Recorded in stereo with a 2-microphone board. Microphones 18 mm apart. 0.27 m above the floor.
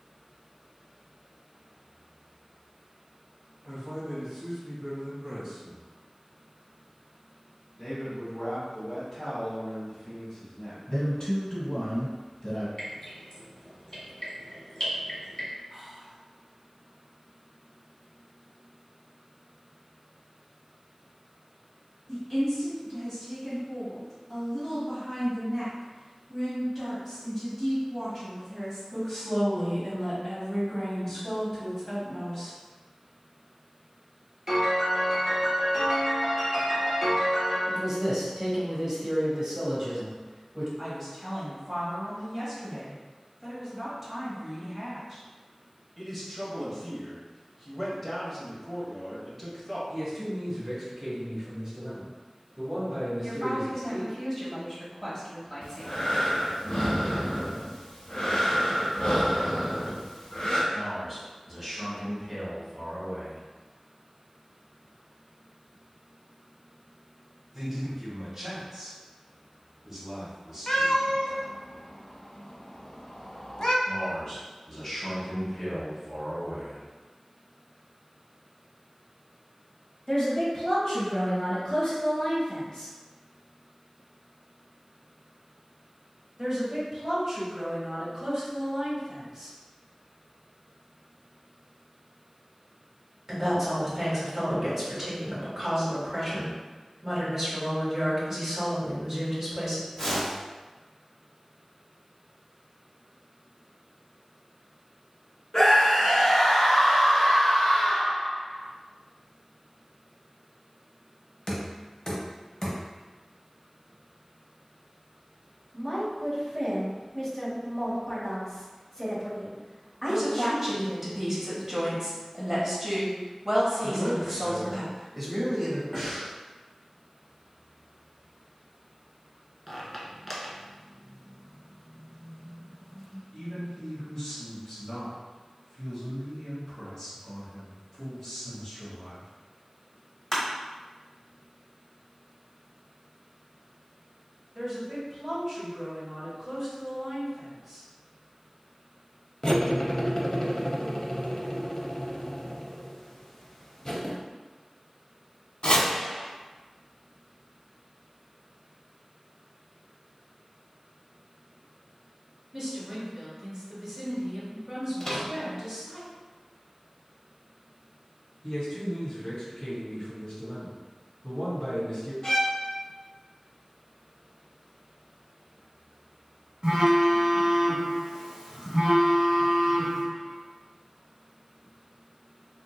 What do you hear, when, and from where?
3.6 s a man speaking: 35° right (ahead or behind), 2.0 m; by 5.9 s 10° right (ahead or behind), 2.5 m
7.8 s a man speaking: 15° left (ahead or behind), 1.5 m
10.9 s a man speaking: 50° left (ahead or behind), 1.8 m
12.8 s dripping: 35° left (ahead or behind), 1.4 m
15.7 s whispering: 20° right (ahead or behind), 1.0 m
22.1 s a woman speaking: 15° left (ahead or behind), 1.5 m
28.9 s a woman speaking: 20° left (ahead or behind), 1.9 m
34.5 s a piano: 30° right (ahead or behind), 1.9 m
37.7 s a man speaking: 40° right (ahead or behind), 1.2 m
40.8 s a woman speaking: 5° right (ahead or behind), 1.6 m
46.0 s a man speaking: centre (ahead or behind), 0.9 m
49.9 s a man speaking: 35° right (ahead or behind), 1.2 m
53.2 s a woman speaking: 20° left (ahead or behind), 1.4 m
55.6 s breathing: 65° left (ahead or behind), 1.1 m
60.7 s a man speaking: 10° right (ahead or behind), 1.6 m
67.5 s a man speaking: 20° right (ahead or behind), 1.5 m
70.7 s a cat meowing: 50° left (ahead or behind), 0.9 m
73.8 s a man speaking: 20° left (ahead or behind), 1.4 m
80.1 s a woman speaking: 30° left (ahead or behind), 1.4 m
86.4 s a woman speaking: 40° right (ahead or behind), 1.4 m
93.3 s a woman speaking: 25° right (ahead or behind), 1.4 m
100.0 s a whoosh: 30° left (ahead or behind), 1.8 m
105.5 s a scream: 35° left (ahead or behind), 1.4 m
111.5 s knocking: 35° left (ahead or behind), 1.0 m
115.7 s a woman speaking: 5° left (ahead or behind), 1.9 m
120.1 s a woman speaking: 25° right (ahead or behind), 1.0 m
123.8 s a man speaking: 15° right (ahead or behind), 1.0 m
125.9 s breathing: 5° left (ahead or behind), 1.3 m
129.7 s a squeak: 5° left (ahead or behind), 0.7 m
133.3 s a man speaking: 15° left (ahead or behind), 1.8 m
140.3 s crushing: 15° left (ahead or behind), 1.3 m
144.6 s a woman speaking: 30° right (ahead or behind), 1.5 m
149.4 s cutlery clinking: 30° left (ahead or behind), 0.5 m
155.6 s chopping: 70° left (ahead or behind), 0.7 m
162.5 s a woman speaking: 30° right (ahead or behind), 1.3 m
165.0 s a microwave: 25° left (ahead or behind), 0.7 m
168.4 s a man speaking: 35° left (ahead or behind), 1.8 m
172.2 s a violin: 45° left (ahead or behind), 1.8 m
176.6 s a phone buzzing: 60° right (ahead or behind), 0.7 m